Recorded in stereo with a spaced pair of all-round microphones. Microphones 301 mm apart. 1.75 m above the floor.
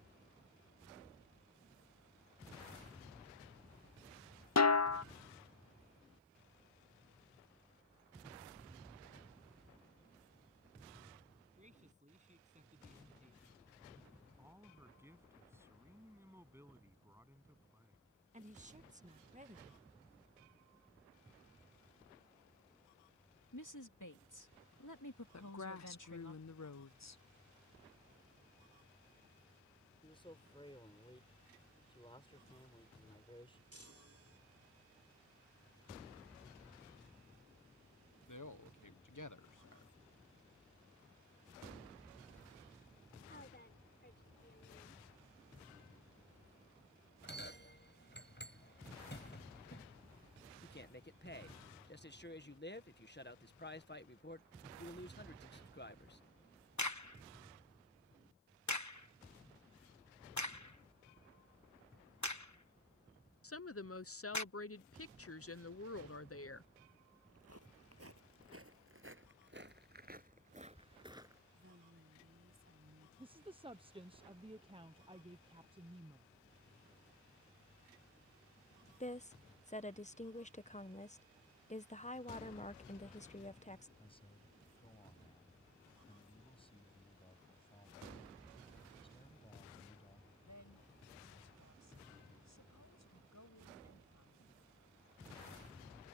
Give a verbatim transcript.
Graciously, she accepted the invitation. All of her gift of serene immobility brought into play. And his shirt's not ready. Missus Bates, let me propose the grass grew in the roads. She was so frail and weak. She lost her family to migration. They all came together, sir. How that You can't make it pay. Just as sure as you live, if you shut out this prize fight report, you will lose hundreds of subscribers. Some of the most celebrated pictures in the world are there. This is the substance of the account I gave Captain Nemo. This, said a distinguished economist, is the high water mark in the history of tax. I said, go on now, and you will see the above following. Started out in the dark. Then, suppose we go and find.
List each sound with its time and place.
4.6 s a snare drum: 60° left (ahead or behind)
11.6 s a man speaking: 25° right (ahead or behind)
14.4 s a man speaking: 10° right (ahead or behind)
18.3 s a woman speaking: 25° right (ahead or behind)
23.5 s a woman speaking: 80° left
25.3 s a woman speaking: 60° left (ahead or behind)
30.0 s a man speaking: 15° left (ahead or behind)
33.7 s a chime: 55° right (ahead or behind)
38.3 s a man speaking: 85° left
43.3 s a woman speaking: 35° left (ahead or behind)
47.2 s a bell: 35° left (ahead or behind)
50.6 s a man speaking: 35° left (ahead or behind)
56.8 s a crack: 70° left (ahead or behind)
63.4 s a woman speaking: 50° left (ahead or behind)
67.3 s footsteps: 55° right (ahead or behind); by 71.4 s 10° right (ahead or behind)
71.5 s a woman speaking: 45° right (ahead or behind)
73.2 s a woman speaking: 15° right (ahead or behind)
79.0 s a woman speaking: 25° left (ahead or behind)
84.0 s a man speaking: 20° left (ahead or behind)
90.4 s a woman speaking: 70° left (ahead or behind)